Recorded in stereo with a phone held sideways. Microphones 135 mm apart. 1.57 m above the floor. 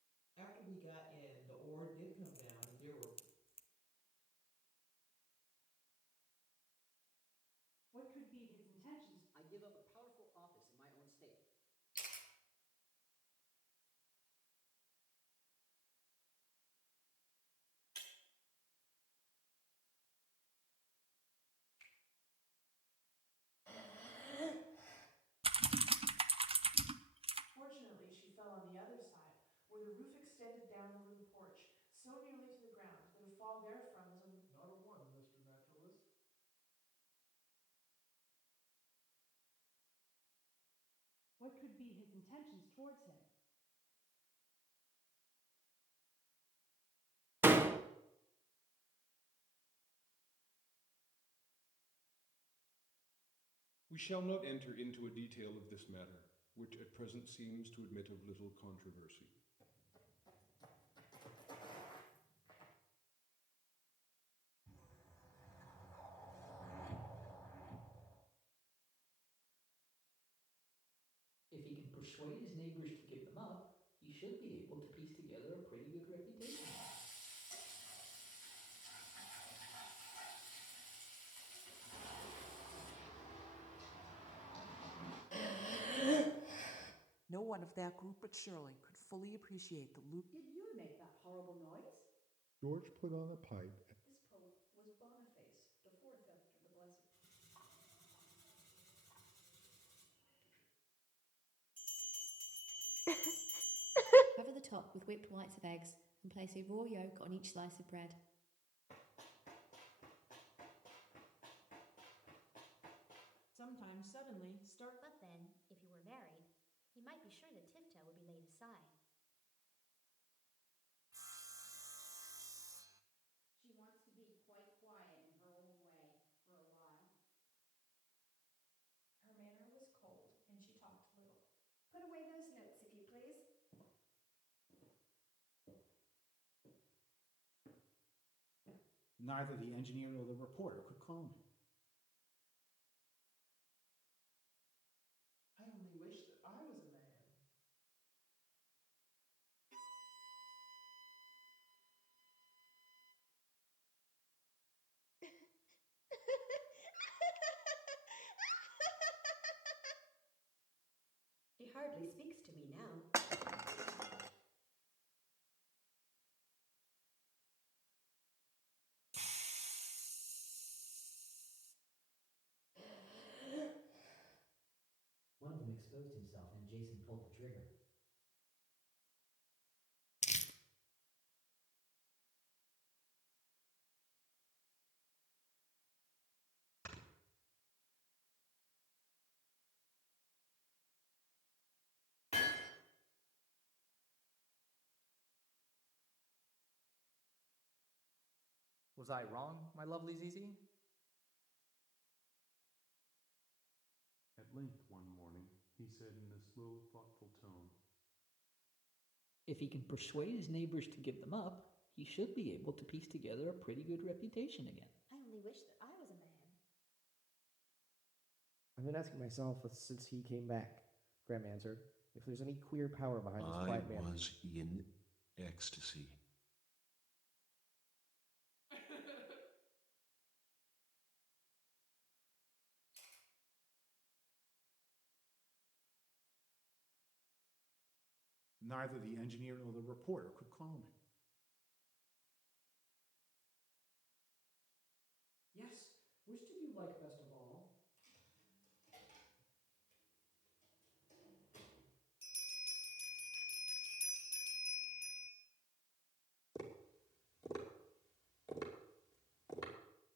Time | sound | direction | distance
0.4 | a woman speaking | 45° left (ahead or behind) | 7.5 m
2.2 | a crack | 45° left (ahead or behind) | 0.7 m
7.9 | a woman speaking | 75° left (ahead or behind) | 4 m
9.3 | a man speaking | 15° left (ahead or behind) | 3.5 m
11.9 | a camera shutter | 85° left | 2.0 m
17.9 | breaking glass | 30° left (ahead or behind) | 5 m
21.8 | a finger snap | 30° left (ahead or behind) | 6 m
23.7 | breathing | 20° left (ahead or behind) | 2.5 m
25.4 | typing on a keyboard | 45° right (ahead or behind) | 0.6 m
27.6 | a woman speaking | 80° left | 8.5 m
34.5 | a man speaking | 85° left | 9 m
41.4 | a woman speaking | 55° left (ahead or behind) | 1.6 m
47.4 | a door slam | 15° right (ahead or behind) | 1.0 m
53.9 | a man speaking | 70° left (ahead or behind) | 1.5 m
59.6 | footsteps | 25° left (ahead or behind) | 1.9 m
64.7 | a whoosh | 20° left (ahead or behind) | 2.5 m
71.5 | a man speaking | 40° left (ahead or behind) | 4 m
76.4 | frying | 85° left | 7.5 m
81.9 | running footsteps | 65° left (ahead or behind) | 8 m
85.3 | breathing | 70° left (ahead or behind) | 1.9 m
87.3 | a woman speaking | 25° left (ahead or behind) | 0.7 m
90.3 | a woman speaking | 15° left (ahead or behind) | 3 m
92.6 | a man speaking | 70° right (ahead or behind) | 0.6 m
94.0 | a woman speaking | 90° left | 6 m
97.1 | cutlery clinking | 20° left (ahead or behind) | 5.5 m
101.8 | a bell | 75° left (ahead or behind) | 8 m
103.1 | laughter | 15° left (ahead or behind) | 0.6 m
104.4 | a woman speaking | 70° right (ahead or behind) | 1.0 m
108.9 | running footsteps | 60° left (ahead or behind) | 3.5 m
113.5 | a woman speaking | 45° left (ahead or behind) | 2.5 m
115.0 | a woman speaking | centre (ahead or behind) | 2 m
121.1 | sawing | 25° right (ahead or behind) | 0.7 m
123.6 | a woman speaking | 60° left (ahead or behind) | 5 m
129.2 | a woman speaking | 85° left | 9 m
131.9 | a woman speaking | 85° left | 9 m
133.7 | footsteps | 60° left (ahead or behind) | 4.5 m
139.2 | a man speaking | 45° left (ahead or behind) | 1.7 m
145.6 | a woman speaking | 70° left (ahead or behind) | 7 m
149.7 | a violin | 75° right (ahead or behind) | 1.6 m
155.2 | laughter | 70° left (ahead or behind) | 0.9 m
161.6 | a woman speaking | 10° left (ahead or behind) | 3.5 m
163.1 | breaking glass | 20° right (ahead or behind) | 0.6 m
169.1 | a hiss | 55° right (ahead or behind) | 0.9 m
172.8 | breathing | 80° left | 8 m
175.4 | a man speaking | 55° left (ahead or behind) | 6.5 m
180.2 | crumpling | 60° left (ahead or behind) | 0.6 m
186.8 | snoring | 20° left (ahead or behind) | 2.5 m
192.3 | hammering | 55° left (ahead or behind) | 7 m
199.0 | a man speaking | 25° right (ahead or behind) | 1.1 m
204.4 | a man speaking | 25° left (ahead or behind) | 1.4 m
209.5 | a man speaking | 50° left (ahead or behind) | 0.8 m
215.1 | a woman speaking | 45° left (ahead or behind) | 1.8 m
218.8 | a man speaking | 20° right (ahead or behind) | 0.5 m
223.4 | a man speaking | 5° left (ahead or behind) | 1.2 m
228.7 | laughter | 40° left (ahead or behind) | 5 m
232.9 | a camera shutter | 50° left (ahead or behind) | 4 m
238.6 | a man speaking | centre (ahead or behind) | 1.4 m
245.5 | a man speaking | 75° left (ahead or behind) | 4.5 m
248.0 | a dropped coin | 65° left (ahead or behind) | 4 m
252.2 | a bell | 45° left (ahead or behind) | 6.5 m
256.6 | tapping | 25° left (ahead or behind) | 2.5 m